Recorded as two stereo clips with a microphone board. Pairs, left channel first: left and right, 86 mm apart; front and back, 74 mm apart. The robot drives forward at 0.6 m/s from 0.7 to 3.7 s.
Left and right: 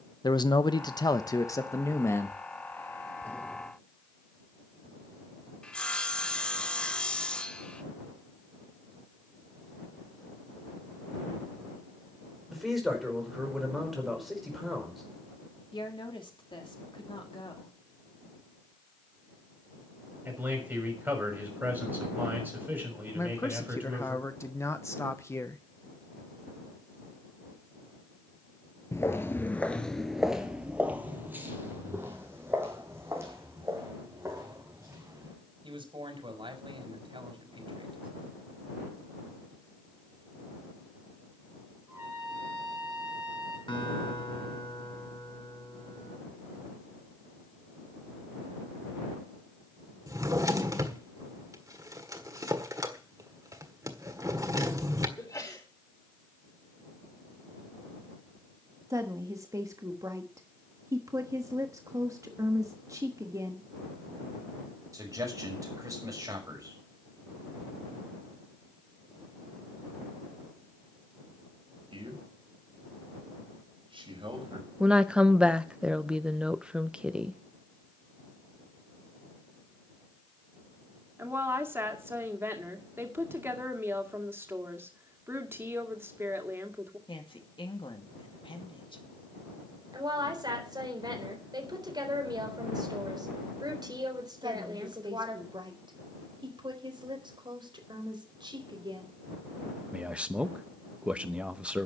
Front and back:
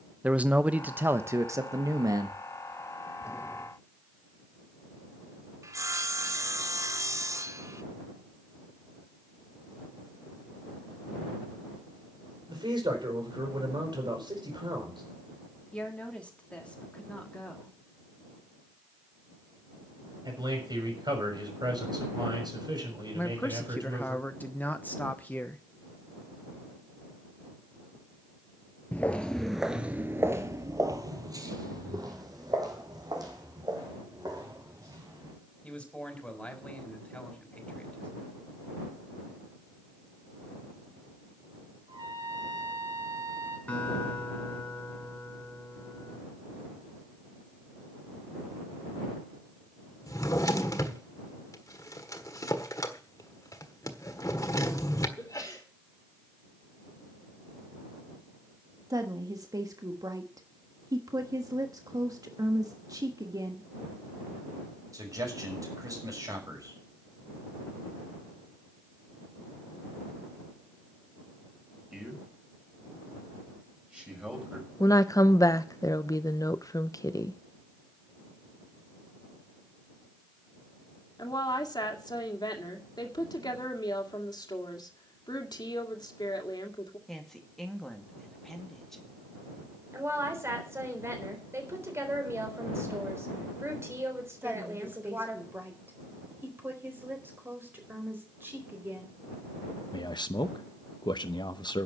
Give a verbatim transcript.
There was nobody to tell it to except the new man. The fees, Doctor Overker, would amount to about sixty crowns. Pierre noticed this, but could not go. At length he recovered his presence of mind sufficiently to My make an effort to... My persecutor, however, did not stop here. He was born to a lively and intelligent patriot. Suddenly his face grew bright. He put his lips close to Irma's cheek again. Suggestion to Christmas shoppers. You? She held her. When I come back, there'll be the note from Kitty. And while I sat studying Ventnor, they put together a meal from the stores, brewed tea over the spirit lamp with fancy England and appendage. And while I sat studying Ventnor, they put together a meal from the stores, brewed tea over the spirit lamp with water. Bright. He put his lips close to Irma's cheek again. May I smoke? Questioned the officer.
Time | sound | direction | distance
0.2 | a man speaking | 110° left | 0.9 m
5.6 | sawing | 165° left | 0.7 m
12.5 | a man speaking | straight behind | 5 m
15.7 | a woman speaking | 75° left | 3 m
20.2 | a man speaking | 160° right | 6 m
23.1 | a man speaking | 55° left | 0.9 m
28.9 | footsteps | 50° left | 1.3 m
35.6 | a man speaking | 75° right | 3.5 m
41.9 | a trumpet | 150° right | 6.5 m
43.7 | a guitar | 70° left | 4.5 m
50.1 | a drawer | 45° right | 1.6 m
55.2 | a sneeze | 45° left | 4.5 m
58.9 | a woman speaking | 140° right | 1.3 m
64.9 | a man speaking | 140° right | 6 m
71.9 | a man speaking | 105° right | 5 m
74.8 | a woman speaking | 15° right | 0.8 m
81.2 | a woman speaking | 25° right | 2 m
87.1 | a woman speaking | 85° left | 2 m
89.9 | a woman speaking | 125° right | 3.5 m
94.4 | a woman speaking | 120° right | 4.5 m
99.9 | a man speaking | 15° right | 0.7 m